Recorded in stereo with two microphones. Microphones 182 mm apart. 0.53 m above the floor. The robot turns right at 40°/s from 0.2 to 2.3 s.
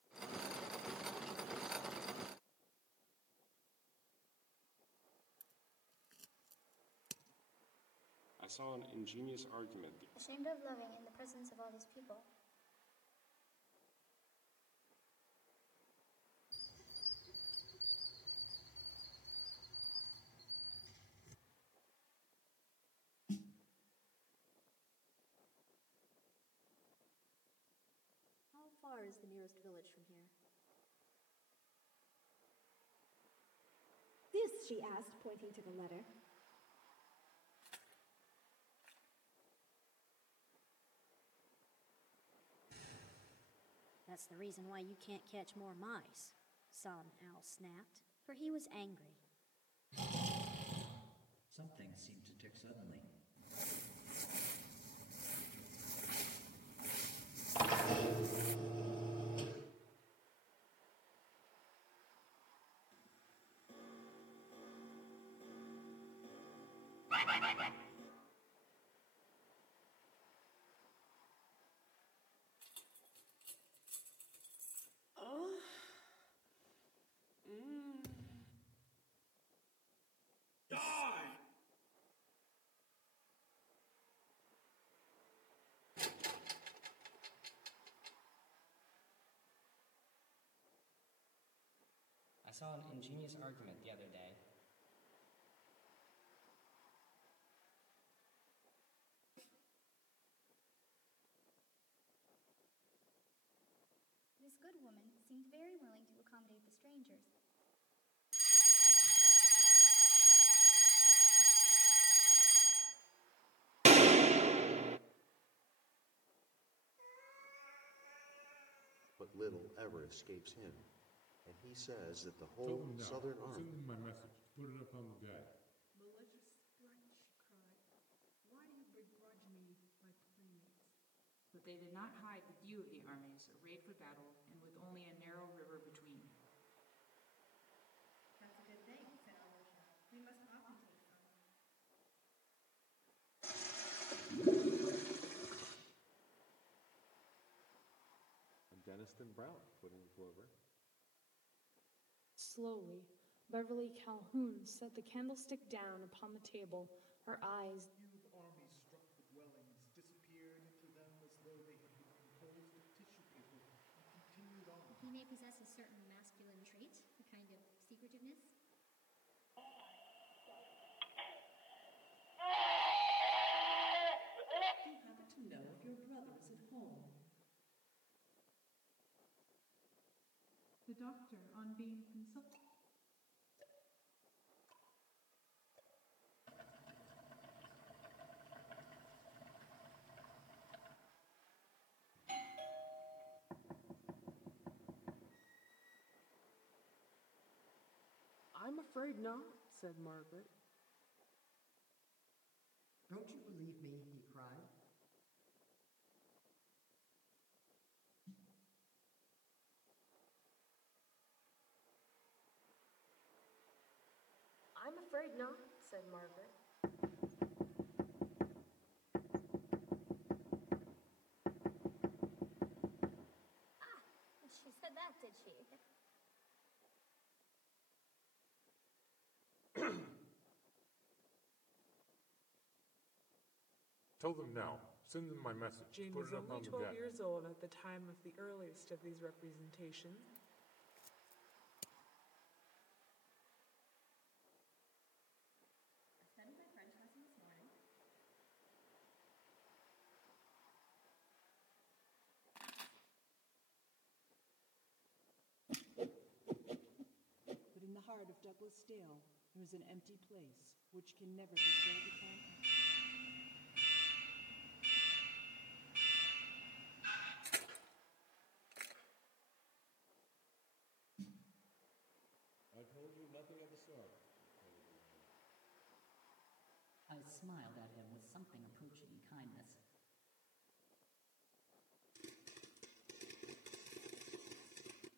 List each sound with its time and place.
5.4 s scissors: centre (ahead or behind), 0.8 m
8.4 s a man speaking: 35° right (ahead or behind), 1.5 m
10.2 s a woman speaking: 15° left (ahead or behind), 1.7 m
16.5 s a squeak: 75° left (ahead or behind), 1.2 m
23.3 s a snare drum: 45° left (ahead or behind), 0.7 m
28.5 s a woman speaking: 15° left (ahead or behind), 1.8 m
34.3 s a woman speaking: 45° right (ahead or behind), 1.1 m
37.6 s crushing: 5° right (ahead or behind), 3.5 m
42.7 s an explosion: 75° right (ahead or behind), 3.5 m
44.1 s a woman speaking: centre (ahead or behind), 0.9 m
49.9 s snoring: 45° right (ahead or behind), 4 m
51.5 s a man speaking: 40° right (ahead or behind), 8.5 m
53.4 s crumpling: 75° right (ahead or behind), 1.1 m
57.5 s a drill: 25° left (ahead or behind), 5.5 m
62.9 s a chime: 30° left (ahead or behind), 7.5 m
67.1 s a bird: centre (ahead or behind), 2.5 m
72.6 s keys jangling: 30° left (ahead or behind), 3 m
75.2 s laughter: 5° left (ahead or behind), 1.5 m
78.0 s a thud: 25° left (ahead or behind), 2.5 m
80.7 s a shout: 45° left (ahead or behind), 2.5 m
86.0 s a rattle: 50° right (ahead or behind), 0.8 m
92.4 s a man speaking: 40° right (ahead or behind), 3 m
99.4 s a snare drum: 45° right (ahead or behind), 3 m
104.4 s a woman speaking: centre (ahead or behind), 2.5 m
108.3 s a fire alarm: centre (ahead or behind), 2.5 m
113.8 s a gunshot: 40° right (ahead or behind), 0.5 m
117.0 s a cat meowing: 40° right (ahead or behind), 10 m
119.2 s a man speaking: 20° right (ahead or behind), 1.6 m
122.6 s a man speaking: 35° left (ahead or behind), 5.5 m
125.9 s a woman speaking: 15° right (ahead or behind), 6.5 m
131.5 s a woman speaking: 10° left (ahead or behind), 5.5 m
138.4 s a woman speaking: 65° right (ahead or behind), 8 m
143.4 s a toilet flushing: 15° left (ahead or behind), 5 m
148.7 s a man speaking: 30° left (ahead or behind), 1.0 m
152.4 s a woman speaking: 35° right (ahead or behind), 1.2 m
158.0 s a man speaking: centre (ahead or behind), 8 m
164.9 s a woman speaking: 50° right (ahead or behind), 5 m
169.6 s a baby crying: centre (ahead or behind), 3 m
174.8 s a woman speaking: 55° right (ahead or behind), 9.5 m
180.9 s a woman speaking: 5° left (ahead or behind), 5 m
182.5 s ticking: 20° left (ahead or behind), 6 m
186.5 s boiling: 25° left (ahead or behind), 4.5 m
192.2 s a doorbell: 50° right (ahead or behind), 3.5 m
193.5 s knocking: 5° right (ahead or behind), 3 m
195.3 s a squeak: 25° right (ahead or behind), 9 m
198.5 s a woman speaking: 25° left (ahead or behind), 0.8 m
203.1 s a man speaking: 15° right (ahead or behind), 6.5 m
208.3 s a snare drum: 30° right (ahead or behind), 8 m
214.8 s a woman speaking: 20° left (ahead or behind), 1.7 m
216.8 s knocking: 45° left (ahead or behind), 0.7 m
223.8 s a woman speaking: 20° right (ahead or behind), 2 m
229.8 s a cough: 15° left (ahead or behind), 1.9 m
234.2 s a man speaking: 15° left (ahead or behind), 1.8 m
235.9 s a woman speaking: centre (ahead or behind), 1.8 m
240.3 s scissors: 55° left (ahead or behind), 0.7 m
246.2 s a woman speaking: 75° right (ahead or behind), 3.5 m
252.6 s a pop: 10° left (ahead or behind), 3 m
255.7 s a whoosh: 40° right (ahead or behind), 0.7 m
257.8 s a woman speaking: 40° right (ahead or behind), 1.1 m
261.6 s an alarm: 50° right (ahead or behind), 8.5 m
267.4 s crushing: 75° right (ahead or behind), 3 m
271.2 s a snare drum: 75° right (ahead or behind), 3 m
272.7 s a man speaking: 30° left (ahead or behind), 8.5 m
277.1 s a man speaking: 50° right (ahead or behind), 3.5 m
282.1 s a pop: 45° left (ahead or behind), 1.8 m